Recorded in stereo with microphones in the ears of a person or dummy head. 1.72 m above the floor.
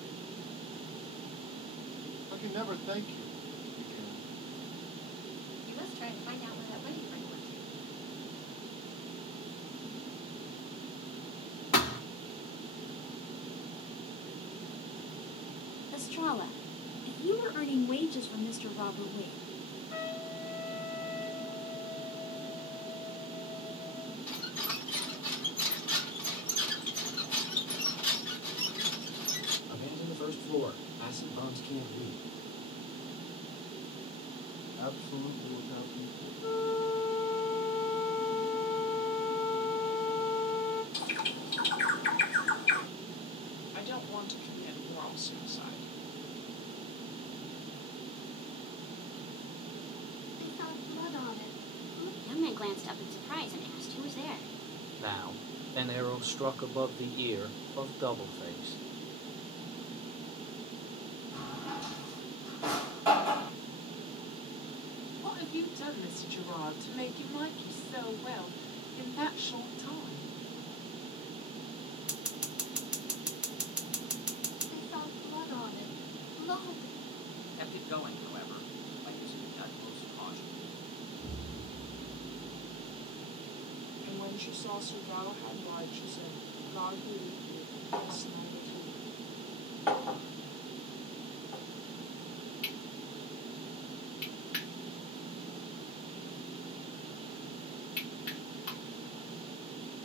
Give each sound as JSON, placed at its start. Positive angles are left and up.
{"t": 2.3, "sound": "a man speaking", "side_deg": -25, "distance_m": 0.8}
{"t": 5.7, "sound": "a woman speaking", "side_deg": -35, "distance_m": 1.2}
{"t": 11.7, "sound": "a thud", "side_deg": 30, "distance_m": 1.5}
{"t": 15.9, "sound": "a woman speaking", "side_deg": 35, "distance_m": 0.5}
{"t": 19.9, "sound": "a trumpet", "side_deg": 55, "distance_m": 0.7}
{"t": 24.3, "sound": "a squeak", "side_deg": 10, "distance_m": 1.4}
{"t": 29.7, "sound": "a man speaking", "side_deg": 85, "distance_m": 1.3}
{"t": 34.8, "sound": "a man speaking", "side_deg": 85, "distance_m": 1.7}
{"t": 36.4, "sound": "a flute", "side_deg": 60, "distance_m": 0.9}
{"t": 40.9, "sound": "a bird", "side_deg": 55, "distance_m": 2.0}
{"t": 43.7, "sound": "a woman speaking", "side_deg": 40, "distance_m": 1.2}
{"t": 50.4, "sound": "a woman speaking", "side_deg": 45, "distance_m": 1.0}
{"t": 52.2, "sound": "a woman speaking", "side_deg": 0, "distance_m": 0.6}
{"t": 55.0, "sound": "a man speaking", "side_deg": -20, "distance_m": 0.5}
{"t": 61.3, "sound": "a drawer", "side_deg": -10, "distance_m": 1.1}
{"t": 65.2, "sound": "a woman speaking", "side_deg": 15, "distance_m": 1.6}
{"t": 72.1, "sound": "scissors", "side_deg": -5, "distance_m": 0.8}
{"t": 74.7, "sound": "a woman speaking", "side_deg": 65, "distance_m": 1.0}
{"t": 77.6, "sound": "a man speaking", "side_deg": 70, "distance_m": 0.7}
{"t": 81.2, "sound": "an explosion", "side_deg": -45, "distance_m": 1.1}
{"t": 84.0, "sound": "a woman speaking", "side_deg": -55, "distance_m": 1.1}
{"t": 87.9, "sound": "a clink", "side_deg": 5, "distance_m": 1.1}
{"t": 92.6, "sound": "cutlery clinking", "side_deg": 50, "distance_m": 1.4}